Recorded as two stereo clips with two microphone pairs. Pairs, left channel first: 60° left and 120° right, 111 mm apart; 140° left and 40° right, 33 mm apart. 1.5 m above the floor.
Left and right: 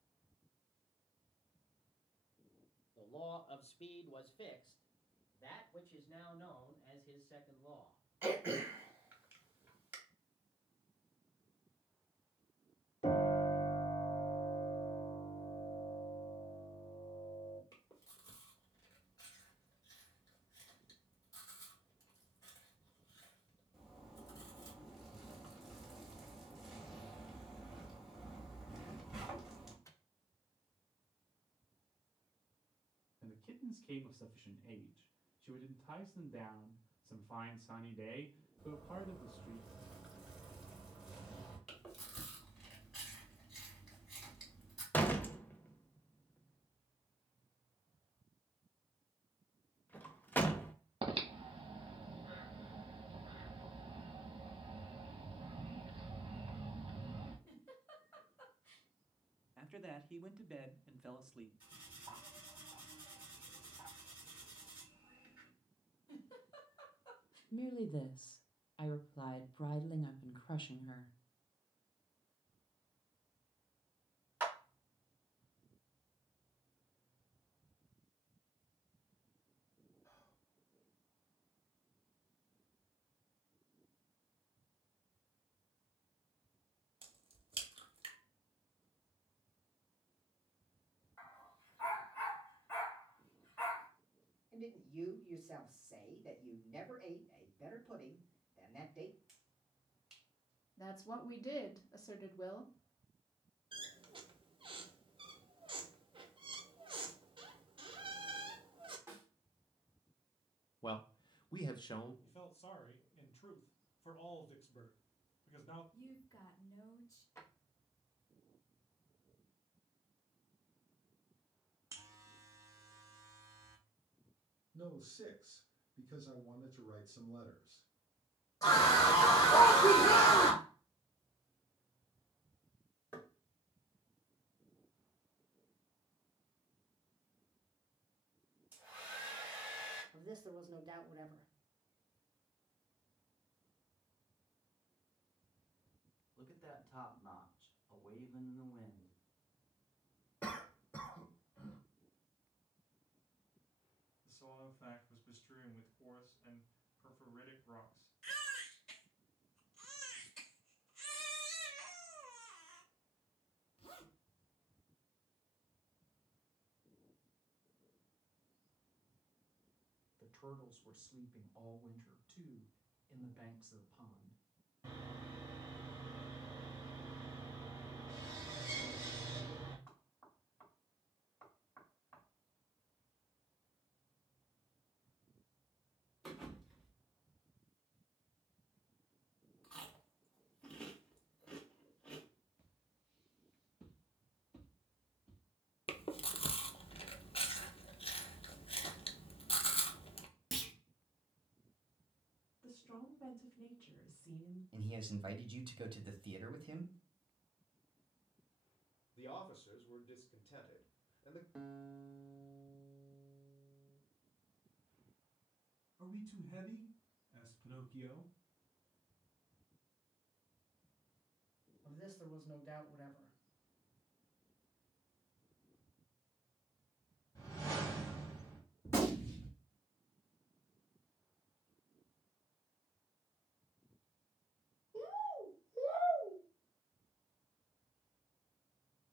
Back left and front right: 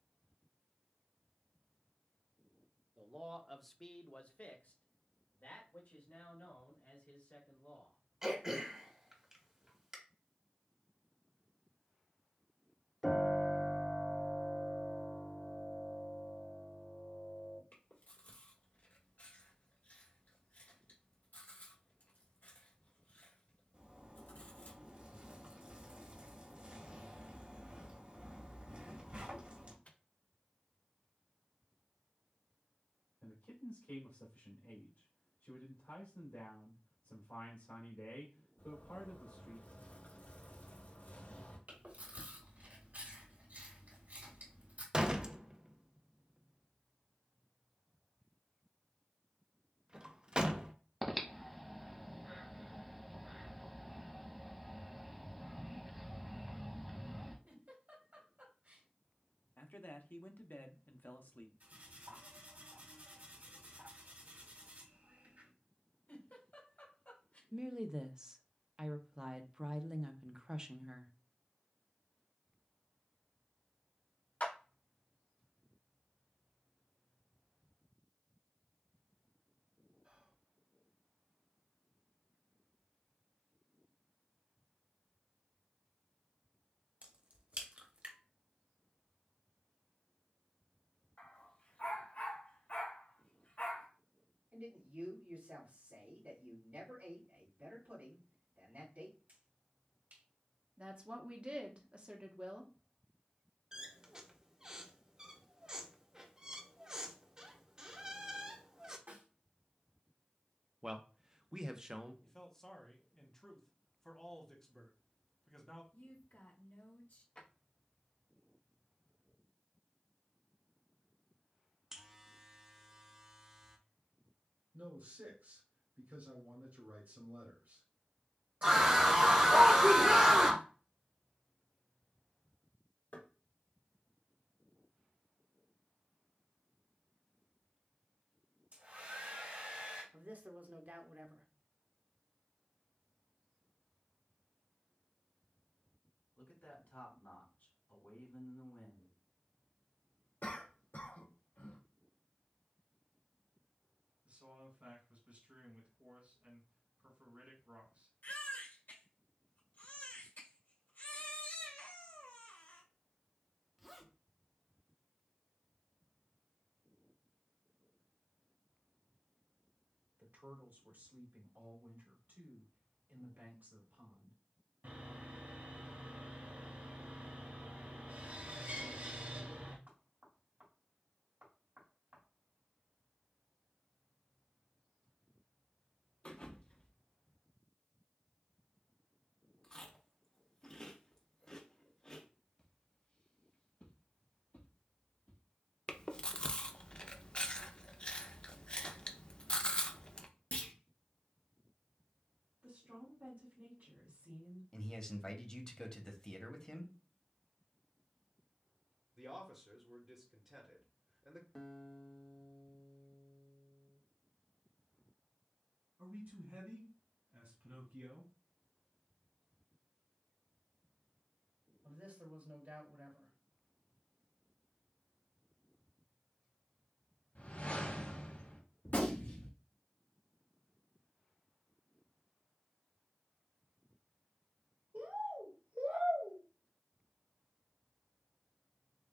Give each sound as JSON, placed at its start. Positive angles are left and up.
{"t": 3.0, "sound": "a man speaking", "azimuth_deg": 15, "distance_m": 0.8}
{"t": 8.2, "sound": "throat clearing", "azimuth_deg": -85, "distance_m": 1.4}
{"t": 13.0, "sound": "a piano", "azimuth_deg": 50, "distance_m": 1.0}
{"t": 17.7, "sound": "chewing", "azimuth_deg": 115, "distance_m": 1.6}
{"t": 23.7, "sound": "a zipper", "azimuth_deg": -35, "distance_m": 1.7}
{"t": 29.9, "sound": "a microwave", "azimuth_deg": 110, "distance_m": 0.6}
{"t": 33.2, "sound": "a man speaking", "azimuth_deg": 140, "distance_m": 2.0}
{"t": 38.6, "sound": "a zipper", "azimuth_deg": 155, "distance_m": 3.0}
{"t": 41.7, "sound": "chewing", "azimuth_deg": -30, "distance_m": 3.0}
{"t": 44.9, "sound": "a door slam", "azimuth_deg": 0, "distance_m": 0.5}
{"t": 51.0, "sound": "breathing", "azimuth_deg": -130, "distance_m": 0.9}
{"t": 57.5, "sound": "a giggle", "azimuth_deg": -10, "distance_m": 1.6}
{"t": 59.6, "sound": "a man speaking", "azimuth_deg": 155, "distance_m": 0.7}
{"t": 61.6, "sound": "cutlery clinking", "azimuth_deg": -45, "distance_m": 2.5}
{"t": 66.1, "sound": "a giggle", "azimuth_deg": 110, "distance_m": 1.7}
{"t": 67.5, "sound": "a woman speaking", "azimuth_deg": 25, "distance_m": 0.6}
{"t": 74.4, "sound": "a clap", "azimuth_deg": 170, "distance_m": 1.4}
{"t": 80.0, "sound": "whispering", "azimuth_deg": 5, "distance_m": 0.6}
{"t": 87.0, "sound": "a crack", "azimuth_deg": -85, "distance_m": 0.9}
{"t": 91.2, "sound": "a dog barking", "azimuth_deg": 130, "distance_m": 1.7}
{"t": 94.5, "sound": "a man speaking", "azimuth_deg": -35, "distance_m": 2.5}
{"t": 99.3, "sound": "a finger snap", "azimuth_deg": -30, "distance_m": 1.8}
{"t": 100.8, "sound": "a woman speaking", "azimuth_deg": 5, "distance_m": 1.0}
{"t": 103.7, "sound": "a squeak", "azimuth_deg": -105, "distance_m": 0.7}
{"t": 109.1, "sound": "a snare drum", "azimuth_deg": -55, "distance_m": 2.0}
{"t": 110.8, "sound": "a man speaking", "azimuth_deg": 25, "distance_m": 0.6}
{"t": 112.2, "sound": "a man speaking", "azimuth_deg": 65, "distance_m": 1.2}
{"t": 115.9, "sound": "a woman speaking", "azimuth_deg": 115, "distance_m": 1.5}
{"t": 117.3, "sound": "a drawer", "azimuth_deg": 105, "distance_m": 0.9}
{"t": 121.9, "sound": "a buzzer", "azimuth_deg": -100, "distance_m": 0.6}
{"t": 124.7, "sound": "a man speaking", "azimuth_deg": -60, "distance_m": 2.0}
{"t": 128.6, "sound": "a scream", "azimuth_deg": 5, "distance_m": 0.7}
{"t": 133.1, "sound": "knocking", "azimuth_deg": 135, "distance_m": 2.5}
{"t": 138.7, "sound": "a hair dryer", "azimuth_deg": -50, "distance_m": 2.0}
{"t": 140.1, "sound": "a man speaking", "azimuth_deg": -70, "distance_m": 0.8}
{"t": 146.4, "sound": "a man speaking", "azimuth_deg": 140, "distance_m": 2.5}
{"t": 150.4, "sound": "a cough", "azimuth_deg": 135, "distance_m": 2.0}
{"t": 154.2, "sound": "a man speaking", "azimuth_deg": -5, "distance_m": 1.9}
{"t": 158.2, "sound": "a baby crying", "azimuth_deg": 145, "distance_m": 2.0}
{"t": 163.8, "sound": "a zipper", "azimuth_deg": 40, "distance_m": 0.9}
{"t": 170.2, "sound": "a woman speaking", "azimuth_deg": -40, "distance_m": 1.8}
{"t": 174.8, "sound": "sawing", "azimuth_deg": -55, "distance_m": 2.0}
{"t": 179.9, "sound": "knocking", "azimuth_deg": -15, "distance_m": 2.5}
{"t": 186.2, "sound": "a thud", "azimuth_deg": 150, "distance_m": 1.1}
{"t": 189.6, "sound": "chewing", "azimuth_deg": 125, "distance_m": 1.0}
{"t": 192.6, "sound": "footsteps", "azimuth_deg": 170, "distance_m": 1.8}
{"t": 195.9, "sound": "chewing", "azimuth_deg": 85, "distance_m": 0.5}
{"t": 200.5, "sound": "a clunk", "azimuth_deg": 150, "distance_m": 1.0}
{"t": 202.6, "sound": "a woman speaking", "azimuth_deg": -15, "distance_m": 2.5}
{"t": 204.7, "sound": "a man speaking", "azimuth_deg": -155, "distance_m": 0.8}
{"t": 209.2, "sound": "a man speaking", "azimuth_deg": 30, "distance_m": 1.0}
{"t": 211.6, "sound": "a guitar", "azimuth_deg": 175, "distance_m": 0.6}
{"t": 216.0, "sound": "a man speaking", "azimuth_deg": -60, "distance_m": 2.0}
{"t": 221.8, "sound": "a man speaking", "azimuth_deg": -25, "distance_m": 2.5}
{"t": 227.3, "sound": "a whoosh", "azimuth_deg": 115, "distance_m": 2.5}
{"t": 228.8, "sound": "a gunshot", "azimuth_deg": 120, "distance_m": 1.5}
{"t": 234.9, "sound": "a bird", "azimuth_deg": -20, "distance_m": 2.0}